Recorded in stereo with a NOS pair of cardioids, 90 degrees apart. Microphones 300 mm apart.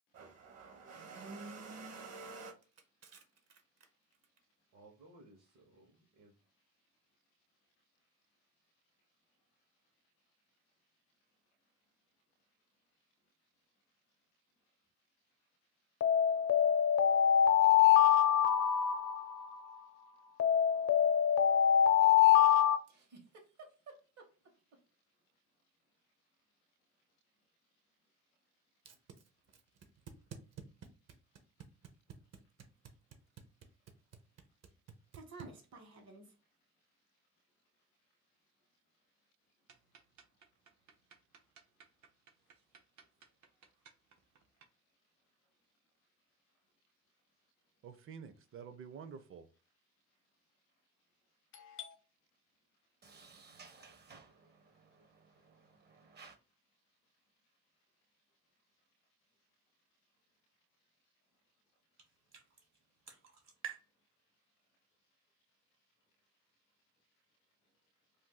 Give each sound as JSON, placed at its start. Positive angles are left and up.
{"t": 0.1, "sound": "a blender", "azimuth_deg": -55, "distance_m": 0.8}
{"t": 2.6, "sound": "crushing", "azimuth_deg": -60, "distance_m": 0.7}
{"t": 4.7, "sound": "a man speaking", "azimuth_deg": -70, "distance_m": 1.0}
{"t": 16.0, "sound": "an alarm", "azimuth_deg": 65, "distance_m": 0.6}
{"t": 22.9, "sound": "a giggle", "azimuth_deg": -70, "distance_m": 1.1}
{"t": 28.9, "sound": "tape being pulled", "azimuth_deg": -55, "distance_m": 0.7}
{"t": 35.1, "sound": "a woman speaking", "azimuth_deg": -65, "distance_m": 1.3}
{"t": 39.7, "sound": "ticking", "azimuth_deg": -70, "distance_m": 0.7}
{"t": 47.8, "sound": "a man speaking", "azimuth_deg": -45, "distance_m": 0.6}
{"t": 51.5, "sound": "a doorbell", "azimuth_deg": 70, "distance_m": 0.8}
{"t": 53.0, "sound": "a sliding door", "azimuth_deg": -35, "distance_m": 0.6}
{"t": 62.0, "sound": "chewing", "azimuth_deg": -65, "distance_m": 1.3}
{"t": 63.6, "sound": "tapping", "azimuth_deg": -45, "distance_m": 0.6}